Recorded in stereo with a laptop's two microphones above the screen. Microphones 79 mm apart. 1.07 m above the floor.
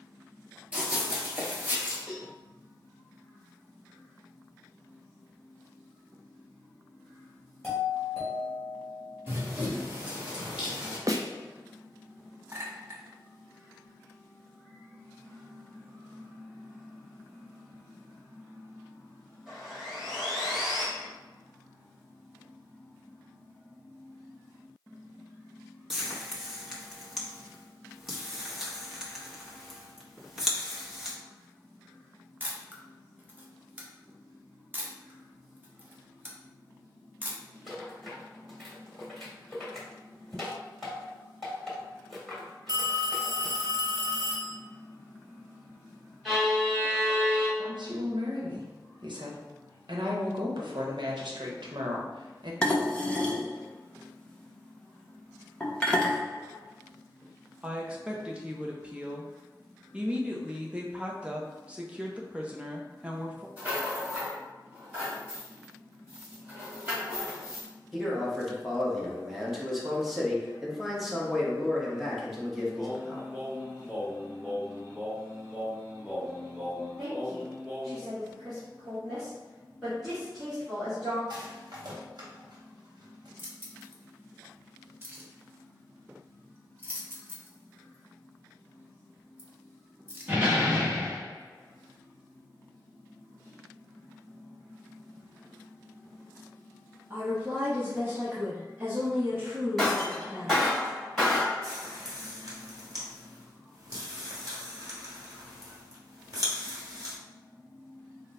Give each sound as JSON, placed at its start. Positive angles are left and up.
{"t": 0.7, "sound": "running footsteps", "side_deg": -15, "distance_m": 1.2}
{"t": 2.1, "sound": "a cowbell", "side_deg": -10, "distance_m": 0.9}
{"t": 7.6, "sound": "a doorbell", "side_deg": 5, "distance_m": 1.8}
{"t": 9.3, "sound": "running footsteps", "side_deg": -30, "distance_m": 1.4}
{"t": 11.1, "sound": "a snare drum", "side_deg": -45, "distance_m": 0.6}
{"t": 12.5, "sound": "a clink", "side_deg": -35, "distance_m": 1.0}
{"t": 19.5, "sound": "sawing", "side_deg": -5, "distance_m": 1.1}
{"t": 25.9, "sound": "frying", "side_deg": -5, "distance_m": 1.0}
{"t": 32.4, "sound": "a camera shutter", "side_deg": -25, "distance_m": 0.8}
{"t": 37.7, "sound": "a rattle", "side_deg": 5, "distance_m": 1.5}
{"t": 42.7, "sound": "a phone ringing", "side_deg": -50, "distance_m": 0.8}
{"t": 46.2, "sound": "a violin", "side_deg": 0, "distance_m": 1.2}
{"t": 47.6, "sound": "a woman speaking", "side_deg": -80, "distance_m": 0.8}
{"t": 52.6, "sound": "dishes clattering", "side_deg": 15, "distance_m": 0.8}
{"t": 57.6, "sound": "a woman speaking", "side_deg": -15, "distance_m": 0.5}
{"t": 63.6, "sound": "a rattle", "side_deg": -25, "distance_m": 2.0}
{"t": 67.9, "sound": "a man speaking", "side_deg": 0, "distance_m": 1.2}
{"t": 72.8, "sound": "singing", "side_deg": -5, "distance_m": 1.4}
{"t": 77.0, "sound": "a woman speaking", "side_deg": -5, "distance_m": 1.5}
{"t": 81.3, "sound": "a rattle", "side_deg": -60, "distance_m": 1.0}
{"t": 83.4, "sound": "keys jangling", "side_deg": -25, "distance_m": 0.9}
{"t": 90.3, "sound": "a door slam", "side_deg": -25, "distance_m": 1.0}
{"t": 97.1, "sound": "a woman speaking", "side_deg": -30, "distance_m": 0.8}
{"t": 99.8, "sound": "breaking glass", "side_deg": 0, "distance_m": 1.8}
{"t": 101.6, "sound": "frying", "side_deg": -45, "distance_m": 1.1}